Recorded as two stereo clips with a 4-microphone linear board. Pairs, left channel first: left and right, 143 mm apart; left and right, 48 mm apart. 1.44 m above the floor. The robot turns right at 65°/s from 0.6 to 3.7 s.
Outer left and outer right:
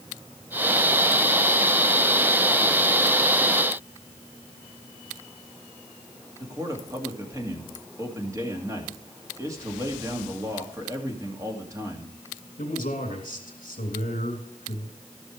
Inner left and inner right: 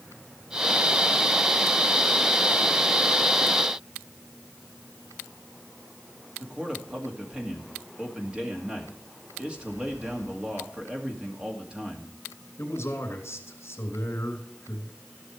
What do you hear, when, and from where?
6.4 s a man speaking: 20° right (ahead or behind), 2 m
12.6 s a man speaking: 65° left (ahead or behind), 3 m